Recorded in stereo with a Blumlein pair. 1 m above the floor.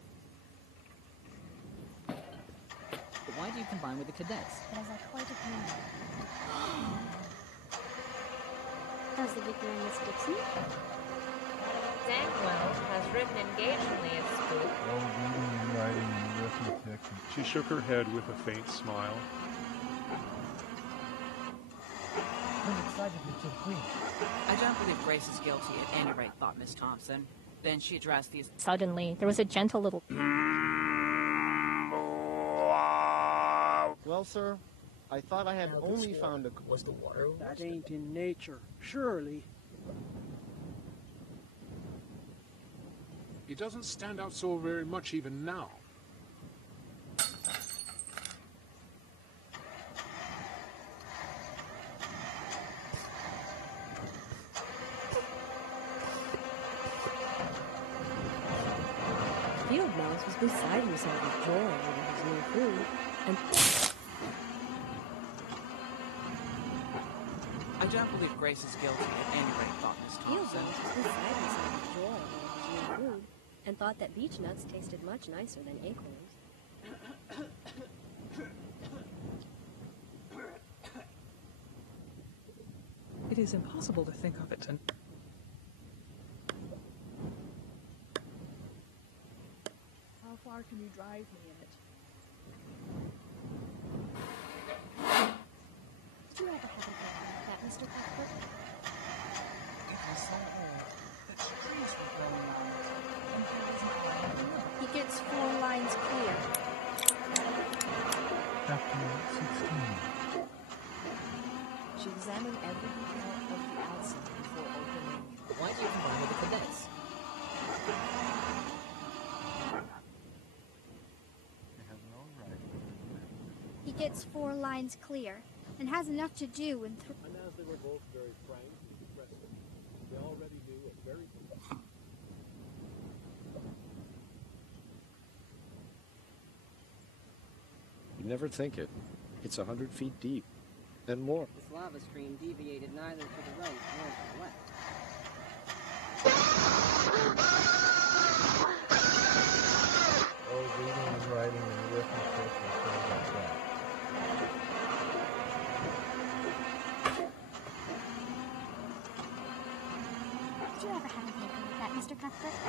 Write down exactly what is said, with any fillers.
But why do you combine with the cadets? Because I quite agree. Does the victory, Miss Dixon? Dangwell has written engagingly at school. Oh, reading and writing and arithmetic. She shook her head with a faint smile. I'm excitedly to agree. I don't believe Grace is guilty at any rate, thought Miss Thompson. Then she addressed these. Suddenly, there was a gentle little. Well, sir, I thought I had only found a. Was the water? That ain't in nature, surely. He doesn't stand out so very much even now. Field Mouse was beside himself with joy over his new food, and I don't believe Grace is guilty at any rate, thought Miss Thompson. Field Mouse was beside himself with joy over his new food, and thought that beech nuts tasted much nicer than acorns. It is impossible to think of it and. How far can you drive me in it? Did you ever have a problem like that, Mister Cuthbert? It was so old that trees were growing on it, and there wasn't one. He gets four lines clear. Chapter sixteen. She examined every detail of the outside before opening. Why do you combine with the cadets? He gets four lines clear, and has enough to do in th- And as they were both very frank and expressive, they already knew a very... You never think it. It's a hundred feet deep, and more. This lava stream deviated neither to the right nor to the left. Oh, reading and writing and arithmetic and things like that. Did you ever have a vehicle like that, Mister Cuthbert?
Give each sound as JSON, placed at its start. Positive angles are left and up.
{"t": 1.7, "sound": "footsteps", "azimuth_deg": 20}
{"t": 3.3, "sound": "a man speaking", "azimuth_deg": -5}
{"t": 4.7, "sound": "a woman speaking", "azimuth_deg": 20}
{"t": 6.3, "sound": "a gasp", "azimuth_deg": -45}
{"t": 9.2, "sound": "a woman speaking", "azimuth_deg": 25}
{"t": 12.1, "sound": "a woman speaking", "azimuth_deg": 40}
{"t": 14.8, "sound": "a man speaking", "azimuth_deg": 10}
{"t": 17.3, "sound": "a man speaking", "azimuth_deg": 25}
{"t": 22.6, "sound": "a man speaking", "azimuth_deg": 20}
{"t": 24.5, "sound": "a woman speaking", "azimuth_deg": -70}
{"t": 28.6, "sound": "a woman speaking", "azimuth_deg": -5}
{"t": 30.1, "sound": "singing", "azimuth_deg": 30}
{"t": 34.0, "sound": "a man speaking", "azimuth_deg": -50}
{"t": 35.6, "sound": "a man speaking", "azimuth_deg": 65}
{"t": 37.4, "sound": "a woman speaking", "azimuth_deg": 15}
{"t": 43.5, "sound": "a man speaking", "azimuth_deg": -10}
{"t": 47.2, "sound": "breaking glass", "azimuth_deg": -50}
{"t": 52.9, "sound": "a pop", "azimuth_deg": -65}
{"t": 59.5, "sound": "a woman speaking", "azimuth_deg": -45}
{"t": 63.5, "sound": "tearing paper", "azimuth_deg": -15}
{"t": 67.8, "sound": "a woman speaking", "azimuth_deg": 65}
{"t": 70.1, "sound": "a woman speaking", "azimuth_deg": -60}
{"t": 76.8, "sound": "a cough", "azimuth_deg": 20}
{"t": 83.3, "sound": "a woman speaking", "azimuth_deg": 60}
{"t": 84.9, "sound": "chopping", "azimuth_deg": -45}
{"t": 90.2, "sound": "a woman speaking", "azimuth_deg": 40}
{"t": 94.2, "sound": "sawing", "azimuth_deg": 50}
{"t": 96.3, "sound": "a woman speaking", "azimuth_deg": -65}
{"t": 99.9, "sound": "a woman speaking", "azimuth_deg": -70}
{"t": 104.8, "sound": "a woman speaking", "azimuth_deg": 35}
{"t": 106.5, "sound": "crushing", "azimuth_deg": 15}
{"t": 108.7, "sound": "a man speaking", "azimuth_deg": 5}
{"t": 112.0, "sound": "a woman speaking", "azimuth_deg": 20}
{"t": 115.5, "sound": "a man speaking", "azimuth_deg": -60}
{"t": 121.8, "sound": "a man speaking", "azimuth_deg": 0}
{"t": 123.9, "sound": "a woman speaking", "azimuth_deg": 25}
{"t": 127.2, "sound": "a man speaking", "azimuth_deg": 55}
{"t": 131.5, "sound": "a thud", "azimuth_deg": -40}
{"t": 138.2, "sound": "a man speaking", "azimuth_deg": 10}
{"t": 141.6, "sound": "a man speaking", "azimuth_deg": -20}
{"t": 146.2, "sound": "a scream", "azimuth_deg": -60}
{"t": 150.4, "sound": "a man speaking", "azimuth_deg": -15}
{"t": 157.1, "sound": "a door slam", "azimuth_deg": 0}
{"t": 160.8, "sound": "a woman speaking", "azimuth_deg": -5}